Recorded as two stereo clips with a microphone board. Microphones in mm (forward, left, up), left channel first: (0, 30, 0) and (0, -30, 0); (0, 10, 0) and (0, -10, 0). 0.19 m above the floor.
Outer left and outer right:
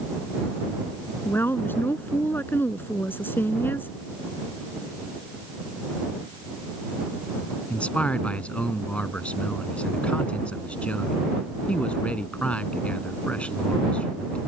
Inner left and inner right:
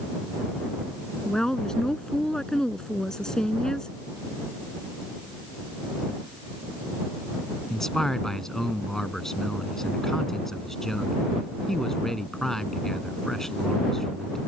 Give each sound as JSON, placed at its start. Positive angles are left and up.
{"t": 1.2, "sound": "a woman speaking", "side_deg": 35}
{"t": 7.7, "sound": "a man speaking", "side_deg": 20}